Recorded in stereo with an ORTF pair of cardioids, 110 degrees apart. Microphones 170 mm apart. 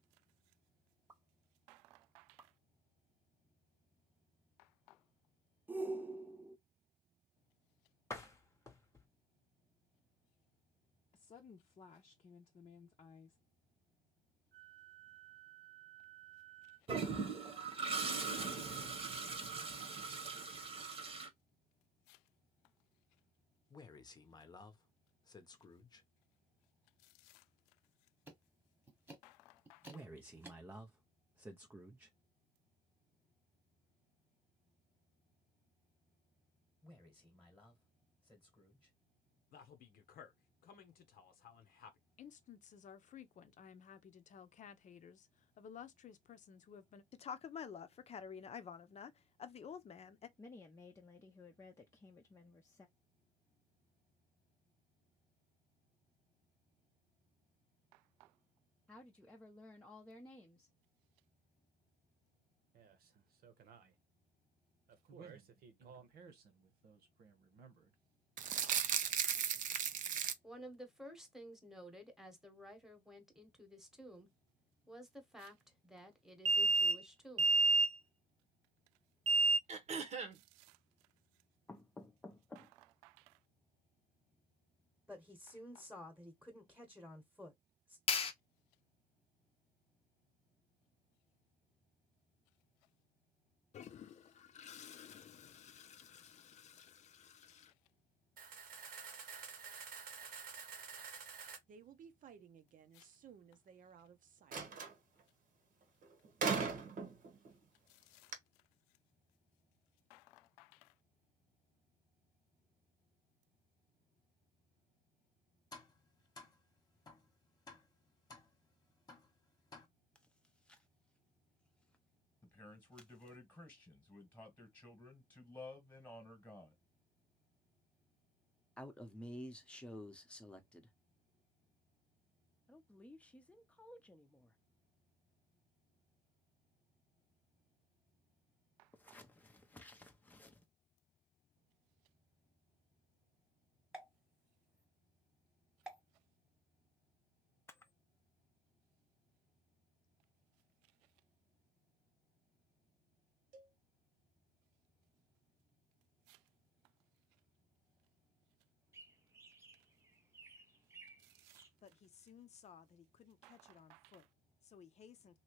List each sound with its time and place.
1.1 s a pop: 15° right, 0.7 m
5.7 s a shout: 10° right, 0.6 m
8.1 s a door slam: 20° left, 1.0 m
11.1 s a woman speaking: 35° left, 0.7 m
14.5 s a flute: 65° right, 1.1 m
16.9 s a toilet flushing: 35° right, 1.1 m
23.7 s a man speaking: 25° left, 0.9 m
28.3 s ticking: 10° right, 1.2 m
29.9 s a man speaking: 10° right, 0.6 m
36.8 s a man speaking: 5° left, 1.3 m
39.5 s a man speaking: 60° left, 0.8 m
42.2 s a woman speaking: 45° left, 0.7 m
47.1 s a woman speaking: 40° left, 0.7 m
50.4 s a woman speaking: 15° left, 0.6 m
58.9 s a woman speaking: 5° left, 0.7 m
62.7 s a man speaking: 65° right, 1.2 m
65.1 s a man speaking: 65° right, 1.4 m
68.4 s crumpling: 50° right, 0.5 m
70.4 s a woman speaking: straight ahead, 1.2 m
76.5 s an alarm: 40° right, 0.5 m
79.7 s throat clearing: 40° right, 1.0 m
81.7 s knocking: 10° left, 0.6 m
85.1 s a woman speaking: straight ahead, 1.2 m
88.1 s a clap: 35° left, 0.7 m
93.7 s a toilet flushing: 40° left, 0.5 m
98.4 s a camera shutter: 60° right, 1.2 m
101.7 s a woman speaking: 50° right, 0.8 m
104.5 s a door slam: 55° right, 1.2 m
115.7 s tapping: 20° left, 1.2 m
120.2 s chewing: 5° left, 0.6 m
122.4 s a man speaking: 10° left, 1.4 m
128.8 s a man speaking: 5° left, 0.9 m
132.7 s a woman speaking: 5° left, 0.7 m
138.9 s scissors: 10° left, 0.6 m
143.9 s a pop: 5° right, 1.3 m
147.7 s a camera shutter: 15° left, 0.6 m
153.5 s a cowbell: 55° right, 0.9 m
158.9 s a bird: 15° right, 0.6 m
161.8 s a woman speaking: 40° left, 0.7 m